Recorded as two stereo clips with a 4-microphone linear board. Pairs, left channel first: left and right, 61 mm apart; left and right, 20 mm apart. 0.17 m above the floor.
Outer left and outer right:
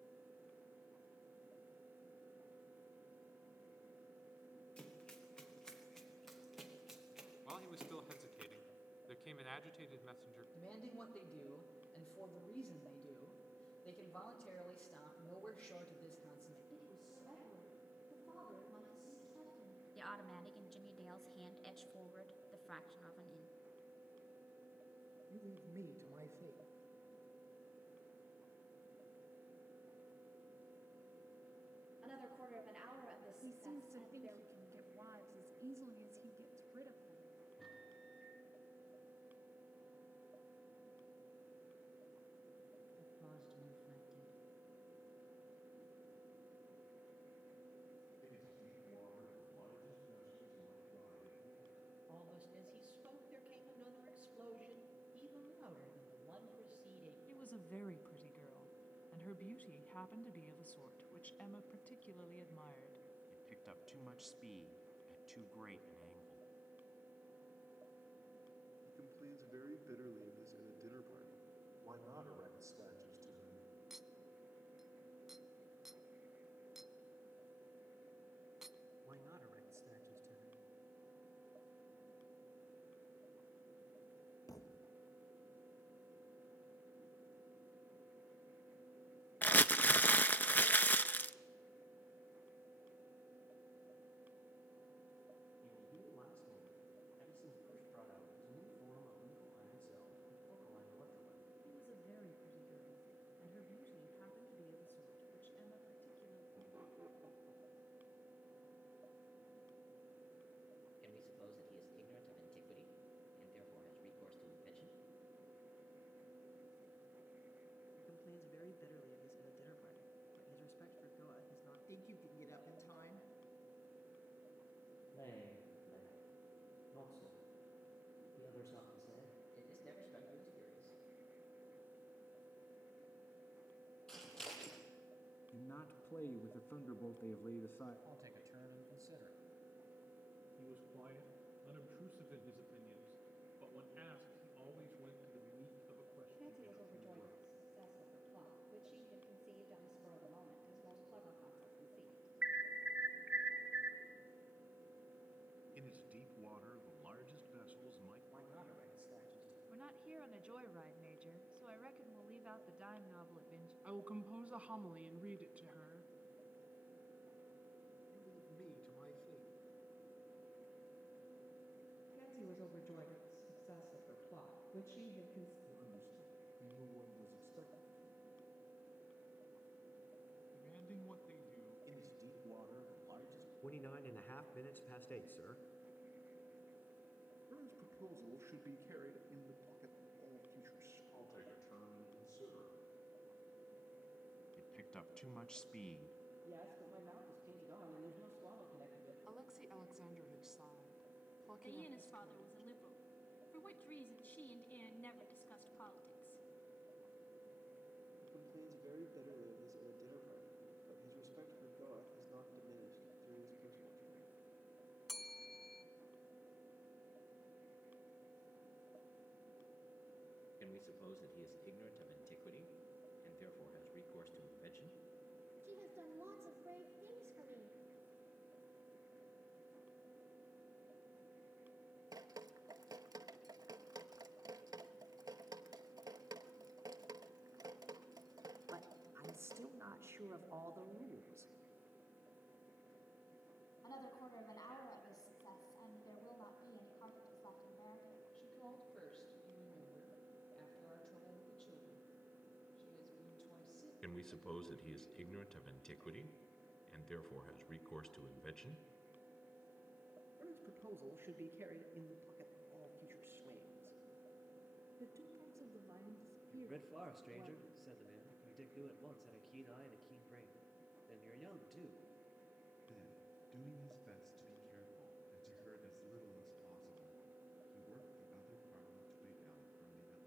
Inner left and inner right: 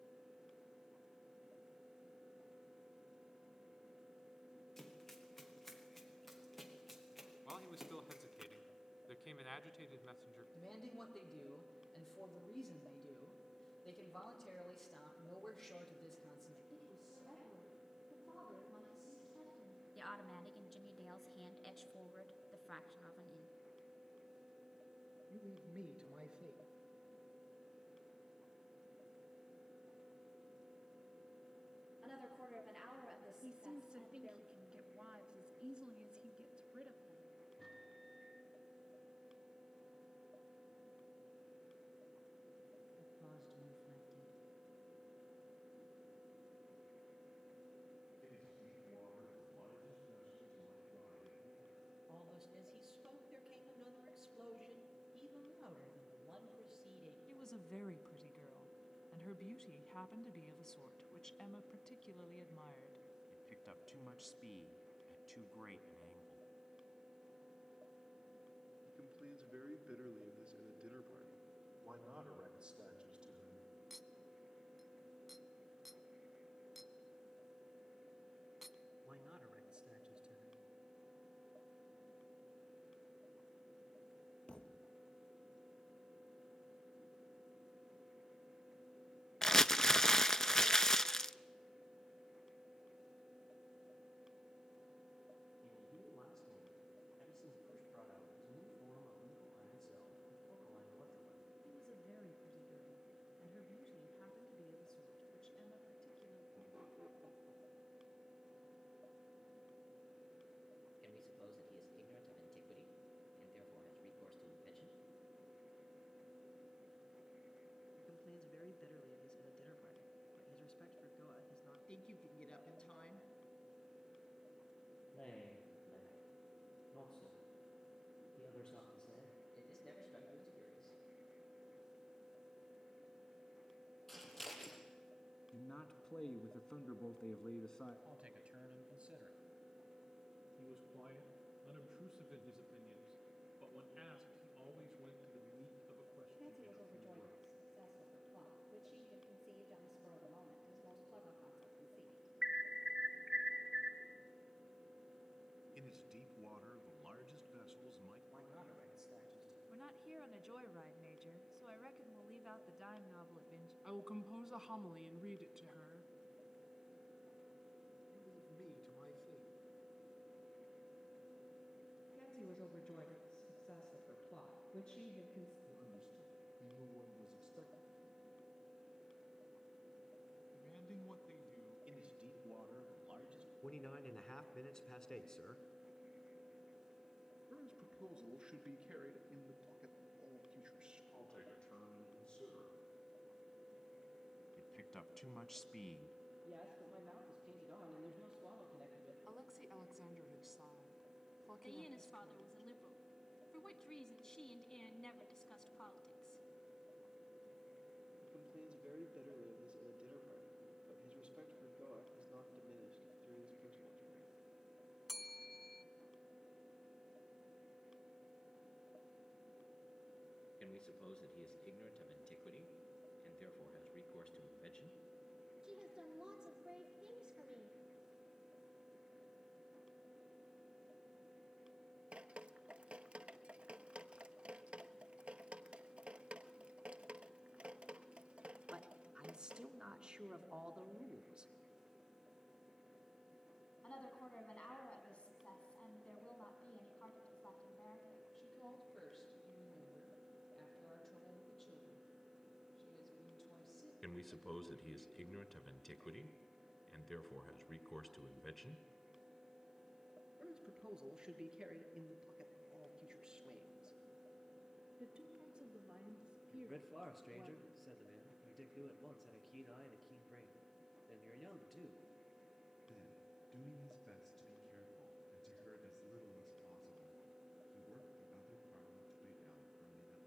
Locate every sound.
4.8 s running footsteps: 20° left (ahead or behind), 4 m; by 8.4 s 15° right (ahead or behind), 4 m
7.5 s a man speaking: centre (ahead or behind), 1.2 m
10.5 s a man speaking: 20° left (ahead or behind), 5 m
16.7 s a woman speaking: 5° left (ahead or behind), 7 m
19.9 s a woman speaking: 5° left (ahead or behind), 2.0 m
25.3 s a man speaking: 45° right (ahead or behind), 3 m
32.0 s a woman speaking: 10° right (ahead or behind), 3 m
33.4 s a woman speaking: 50° right (ahead or behind), 2 m
37.6 s a microwave: centre (ahead or behind), 3.5 m
43.0 s a woman speaking: 10° right (ahead or behind), 2.5 m
48.2 s a man speaking: 60° left (ahead or behind), 6.5 m
52.1 s a man speaking: 20° right (ahead or behind), 4 m
57.3 s a woman speaking: 25° left (ahead or behind), 1.0 m
63.3 s a man speaking: 5° right (ahead or behind), 1.0 m
68.8 s a man speaking: 55° right (ahead or behind), 2 m
71.8 s a man speaking: 50° right (ahead or behind), 5 m
73.9 s a clink: 5° right (ahead or behind), 0.7 m
79.0 s a man speaking: 50° right (ahead or behind), 2 m
84.5 s a thud: 65° left (ahead or behind), 0.8 m
89.4 s crumpling: 30° left (ahead or behind), 0.5 m
95.6 s a man speaking: 20° left (ahead or behind), 9.5 m
101.7 s a woman speaking: 30° left (ahead or behind), 1.9 m
106.5 s laughter: 20° right (ahead or behind), 6 m
111.0 s a man speaking: 15° left (ahead or behind), 4 m
118.0 s a man speaking: 40° left (ahead or behind), 1.6 m
121.9 s a woman speaking: 50° left (ahead or behind), 2.5 m
125.1 s a man speaking: 50° left (ahead or behind), 4 m
129.5 s a man speaking: 25° left (ahead or behind), 9 m
134.1 s scissors: 10° left (ahead or behind), 5 m
135.5 s a man speaking: 35° left (ahead or behind), 1.2 m
138.1 s a man speaking: 65° right (ahead or behind), 2.5 m
140.6 s a man speaking: 25° right (ahead or behind), 2 m
146.4 s a woman speaking: 10° right (ahead or behind), 3.5 m
152.4 s an alarm: 25° right (ahead or behind), 3 m
155.7 s a man speaking: 25° right (ahead or behind), 1.6 m
158.3 s a man speaking: 15° right (ahead or behind), 8 m
159.7 s a woman speaking: 15° right (ahead or behind), 1.2 m
163.8 s a woman speaking: 20° right (ahead or behind), 1.4 m
168.1 s a man speaking: 20° left (ahead or behind), 1.5 m
172.1 s a woman speaking: 45° left (ahead or behind), 3 m
175.7 s a man speaking: 35° right (ahead or behind), 5 m
180.5 s a man speaking: 20° left (ahead or behind), 1.3 m
181.8 s a man speaking: 55° right (ahead or behind), 4 m
183.6 s a man speaking: 30° left (ahead or behind), 1.6 m
187.5 s a man speaking: 45° right (ahead or behind), 3 m
191.1 s a man speaking: 55° left (ahead or behind), 6 m
194.6 s a man speaking: 15° left (ahead or behind), 1.1 m
196.4 s a man speaking: 35° right (ahead or behind), 4 m
199.2 s a woman speaking: 10° right (ahead or behind), 1.6 m
201.6 s a woman speaking: 30° left (ahead or behind), 1.7 m
208.2 s a man speaking: 60° right (ahead or behind), 4 m
215.1 s a bell: 5° left (ahead or behind), 1.0 m
220.6 s a man speaking: 50° left (ahead or behind), 2.5 m
225.6 s a woman speaking: 30° right (ahead or behind), 5.5 m
232.1 s dripping: 75° right (ahead or behind), 0.9 m
238.7 s a man speaking: 45° right (ahead or behind), 1.7 m
243.8 s a woman speaking: 70° left (ahead or behind), 5.5 m
248.3 s a woman speaking: 15° left (ahead or behind), 6.5 m
254.0 s a man speaking: 15° left (ahead or behind), 1.6 m
260.4 s a man speaking: 35° right (ahead or behind), 3.5 m
265.0 s a woman speaking: 50° right (ahead or behind), 4 m
266.5 s a man speaking: 5° left (ahead or behind), 3 m
272.9 s a man speaking: 5° left (ahead or behind), 3 m